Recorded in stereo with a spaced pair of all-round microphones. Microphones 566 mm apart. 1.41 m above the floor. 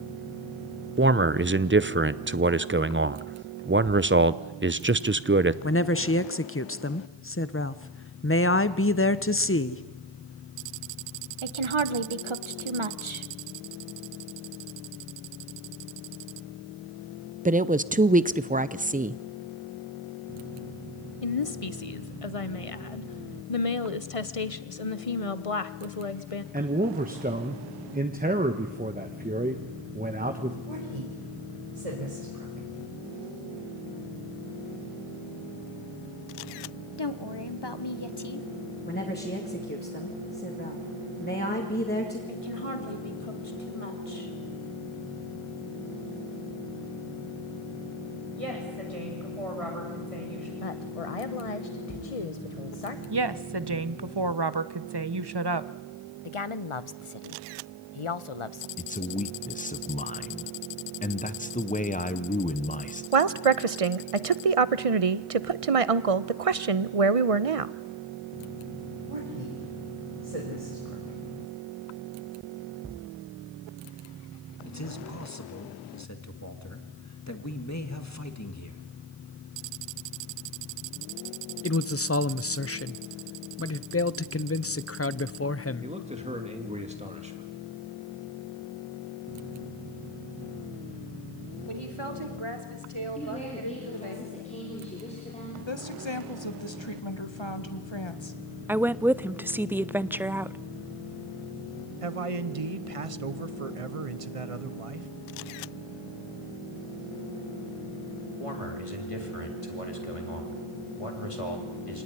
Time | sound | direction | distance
1.0 | a man speaking | 20° right (ahead or behind) | 0.6 m
5.6 | a woman speaking | 25° left (ahead or behind) | 0.9 m
11.4 | a woman speaking | 55° right (ahead or behind) | 1.2 m
17.4 | a woman speaking | 15° right (ahead or behind) | 0.6 m
21.2 | a woman speaking | 70° left (ahead or behind) | 1.2 m
26.5 | a man speaking | 15° right (ahead or behind) | 1.2 m
30.7 | a woman speaking | 85° right | 4.5 m
37.0 | a woman speaking | 45° left (ahead or behind) | 1.3 m
38.9 | a woman speaking | 15° left (ahead or behind) | 2.5 m
42.3 | a woman speaking | 65° left (ahead or behind) | 3.5 m
48.4 | a woman speaking | 70° right (ahead or behind) | 8.5 m
50.6 | a woman speaking | 75° left (ahead or behind) | 1.1 m
53.1 | a woman speaking | 45° right (ahead or behind) | 0.9 m
56.2 | a woman speaking | 60° left (ahead or behind) | 0.9 m
58.8 | a man speaking | 15° left (ahead or behind) | 0.8 m
63.1 | a woman speaking | 70° right (ahead or behind) | 0.9 m
69.1 | a woman speaking | 80° right | 4 m
74.7 | a man speaking | 30° left (ahead or behind) | 2 m
81.6 | a man speaking | 25° left (ahead or behind) | 0.6 m
85.8 | a man speaking | 10° right (ahead or behind) | 2.5 m
91.7 | a woman speaking | 60° right (ahead or behind) | 4 m
93.2 | a woman speaking | 10° left (ahead or behind) | 5 m
95.7 | a woman speaking | 50° left (ahead or behind) | 1.8 m
98.7 | a woman speaking | 5° right (ahead or behind) | 0.5 m
102.0 | a man speaking | 70° right (ahead or behind) | 1.0 m
108.4 | a man speaking | 65° left (ahead or behind) | 4 m